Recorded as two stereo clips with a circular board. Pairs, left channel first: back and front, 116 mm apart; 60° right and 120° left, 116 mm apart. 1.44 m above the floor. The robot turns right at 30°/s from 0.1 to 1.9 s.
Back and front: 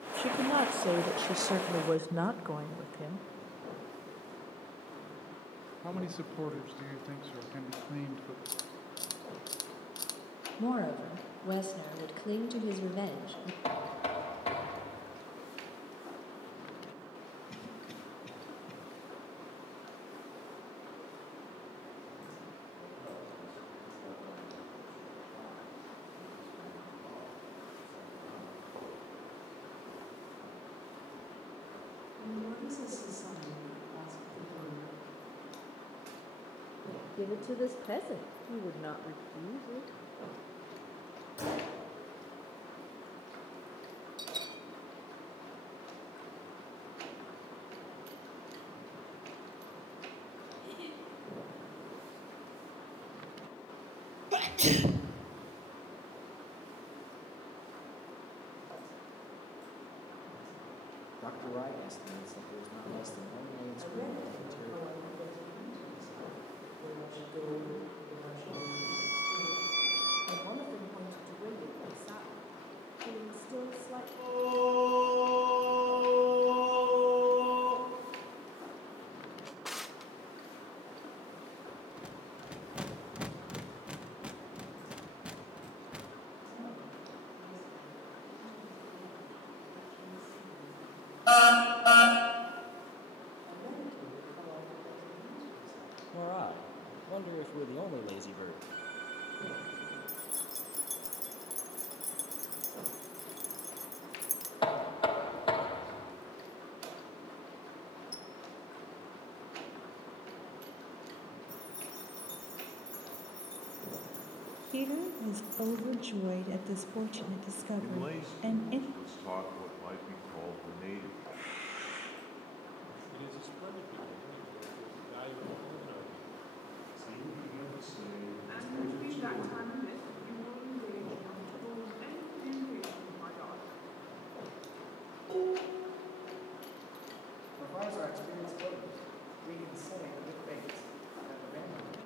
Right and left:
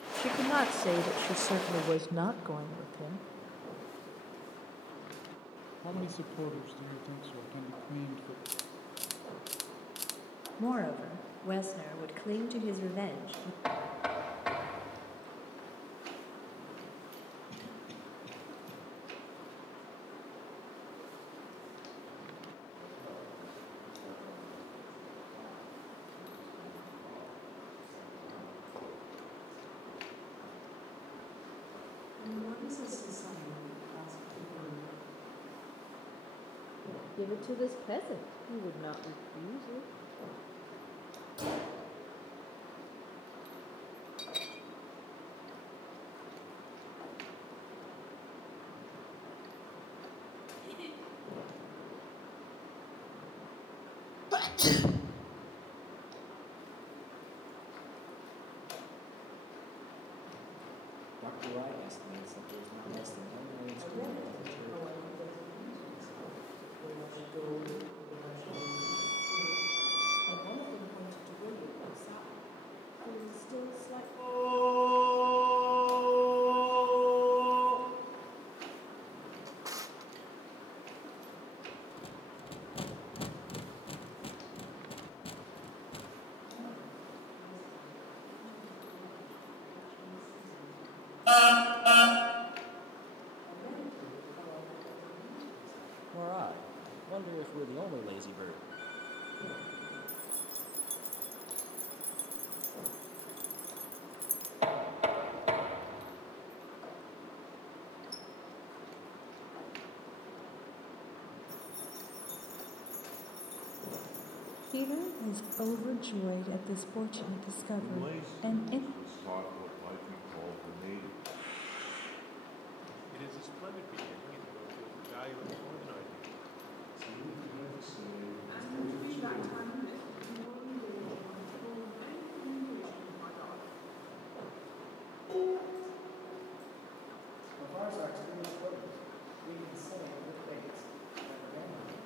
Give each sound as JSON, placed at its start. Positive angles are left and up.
{"t": 0.2, "sound": "a woman speaking", "azimuth_deg": 20, "distance_m": 0.7}
{"t": 5.8, "sound": "a man speaking", "azimuth_deg": -80, "distance_m": 0.8}
{"t": 8.4, "sound": "a camera shutter", "azimuth_deg": -150, "distance_m": 0.5}
{"t": 10.6, "sound": "a woman speaking", "azimuth_deg": -130, "distance_m": 1.1}
{"t": 13.6, "sound": "knocking", "azimuth_deg": -155, "distance_m": 1.7}
{"t": 17.5, "sound": "a cough", "azimuth_deg": 95, "distance_m": 1.6}
{"t": 22.8, "sound": "a man speaking", "azimuth_deg": 95, "distance_m": 9.0}
{"t": 28.7, "sound": "footsteps", "azimuth_deg": -15, "distance_m": 4.5}
{"t": 32.2, "sound": "a woman speaking", "azimuth_deg": 60, "distance_m": 4.5}
{"t": 37.2, "sound": "a woman speaking", "azimuth_deg": -110, "distance_m": 0.6}
{"t": 41.4, "sound": "a gunshot", "azimuth_deg": 75, "distance_m": 8.0}
{"t": 44.2, "sound": "a bell", "azimuth_deg": 40, "distance_m": 0.6}
{"t": 50.6, "sound": "a giggle", "azimuth_deg": 35, "distance_m": 3.0}
{"t": 54.3, "sound": "a sneeze", "azimuth_deg": -5, "distance_m": 0.6}
{"t": 61.2, "sound": "a man speaking", "azimuth_deg": 125, "distance_m": 1.9}
{"t": 63.8, "sound": "a woman speaking", "azimuth_deg": 60, "distance_m": 5.5}
{"t": 68.5, "sound": "a violin", "azimuth_deg": 105, "distance_m": 5.5}
{"t": 70.3, "sound": "a woman speaking", "azimuth_deg": -70, "distance_m": 2.5}
{"t": 74.2, "sound": "singing", "azimuth_deg": 10, "distance_m": 2.5}
{"t": 79.5, "sound": "a drawer", "azimuth_deg": 85, "distance_m": 0.6}
{"t": 81.7, "sound": "a rattle", "azimuth_deg": -80, "distance_m": 0.8}
{"t": 86.5, "sound": "a woman speaking", "azimuth_deg": -60, "distance_m": 6.5}
{"t": 91.3, "sound": "a car horn", "azimuth_deg": 125, "distance_m": 3.5}
{"t": 93.5, "sound": "a woman speaking", "azimuth_deg": -50, "distance_m": 4.5}
{"t": 96.1, "sound": "a man speaking", "azimuth_deg": 155, "distance_m": 0.9}
{"t": 98.7, "sound": "a phone ringing", "azimuth_deg": -85, "distance_m": 6.5}
{"t": 100.1, "sound": "keys jangling", "azimuth_deg": 90, "distance_m": 1.1}
{"t": 104.6, "sound": "knocking", "azimuth_deg": 135, "distance_m": 0.9}
{"t": 108.1, "sound": "a squeak", "azimuth_deg": -25, "distance_m": 1.1}
{"t": 111.5, "sound": "keys jangling", "azimuth_deg": 100, "distance_m": 9.5}
{"t": 114.7, "sound": "a woman speaking", "azimuth_deg": -15, "distance_m": 0.9}
{"t": 117.8, "sound": "a man speaking", "azimuth_deg": 90, "distance_m": 1.3}
{"t": 121.2, "sound": "tearing paper", "azimuth_deg": 75, "distance_m": 8.5}
{"t": 123.1, "sound": "a man speaking", "azimuth_deg": 35, "distance_m": 1.5}
{"t": 127.0, "sound": "a man speaking", "azimuth_deg": 90, "distance_m": 9.5}
{"t": 128.5, "sound": "a woman speaking", "azimuth_deg": -105, "distance_m": 5.5}
{"t": 135.3, "sound": "dishes clattering", "azimuth_deg": -40, "distance_m": 5.5}
{"t": 137.6, "sound": "a man speaking", "azimuth_deg": 90, "distance_m": 3.0}